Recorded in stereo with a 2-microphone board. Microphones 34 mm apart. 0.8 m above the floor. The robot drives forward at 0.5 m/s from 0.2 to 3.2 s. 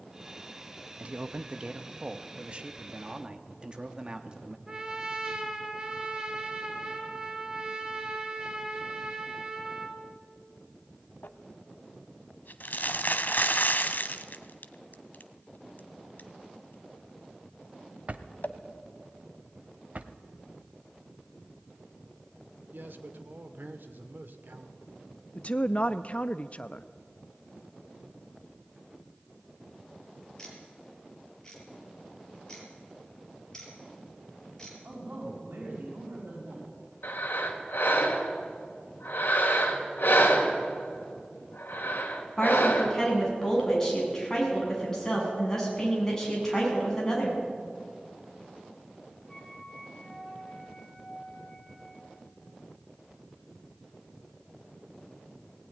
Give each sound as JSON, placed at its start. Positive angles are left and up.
{"t": 1.0, "sound": "a man speaking", "side_deg": -40, "distance_m": 0.9}
{"t": 4.7, "sound": "a trumpet", "side_deg": -15, "distance_m": 2.5}
{"t": 11.2, "sound": "crumpling", "side_deg": 60, "distance_m": 1.1}
{"t": 18.1, "sound": "a drawer", "side_deg": -50, "distance_m": 1.0}
{"t": 22.7, "sound": "a man speaking", "side_deg": -75, "distance_m": 2.0}
{"t": 25.4, "sound": "a woman speaking", "side_deg": 45, "distance_m": 0.6}
{"t": 30.4, "sound": "ticking", "side_deg": 20, "distance_m": 5.5}
{"t": 34.8, "sound": "a man speaking", "side_deg": -60, "distance_m": 6.0}
{"t": 37.0, "sound": "breathing", "side_deg": 75, "distance_m": 3.0}
{"t": 42.4, "sound": "a woman speaking", "side_deg": 20, "distance_m": 8.0}
{"t": 49.3, "sound": "a flute", "side_deg": 20, "distance_m": 6.5}